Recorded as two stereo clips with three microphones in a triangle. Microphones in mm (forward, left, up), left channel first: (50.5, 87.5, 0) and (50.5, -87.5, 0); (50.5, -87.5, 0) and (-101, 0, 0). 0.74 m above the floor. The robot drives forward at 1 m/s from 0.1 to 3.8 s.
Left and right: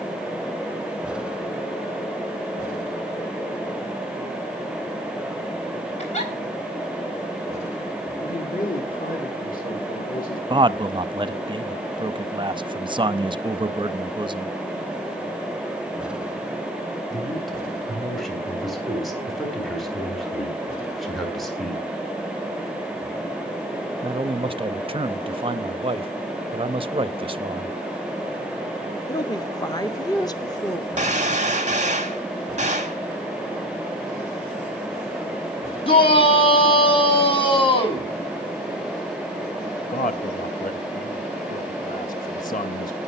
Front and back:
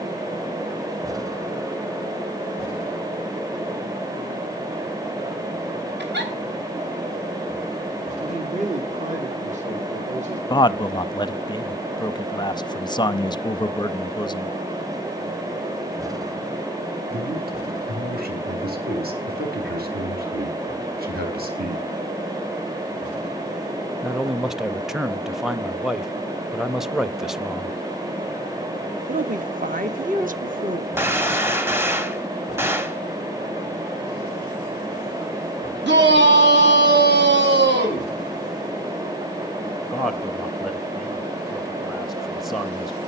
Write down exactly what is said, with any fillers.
God will not let it be. Broke at last from Sonia's overburdened bosom. The motion of his face affected her strangely. She had to speak. Not only must I return to find my wife, but I must right this wrong. It will be five years before. Goal! God will not let it be. Broke at last from Sonia's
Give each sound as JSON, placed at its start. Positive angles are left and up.
{"t": 6.0, "sound": "a giggle", "azimuth_deg": 140, "distance_m": 3.5}
{"t": 8.2, "sound": "a man speaking", "azimuth_deg": 115, "distance_m": 2.0}
{"t": 10.5, "sound": "a man speaking", "azimuth_deg": -65, "distance_m": 0.5}
{"t": 17.1, "sound": "a man speaking", "azimuth_deg": 180, "distance_m": 4.0}
{"t": 24.0, "sound": "a man speaking", "azimuth_deg": -125, "distance_m": 0.6}
{"t": 29.1, "sound": "a woman speaking", "azimuth_deg": 150, "distance_m": 0.8}
{"t": 31.0, "sound": "a gunshot", "azimuth_deg": -135, "distance_m": 1.6}
{"t": 35.8, "sound": "a shout", "azimuth_deg": 150, "distance_m": 4.5}
{"t": 39.9, "sound": "a man speaking", "azimuth_deg": 60, "distance_m": 0.8}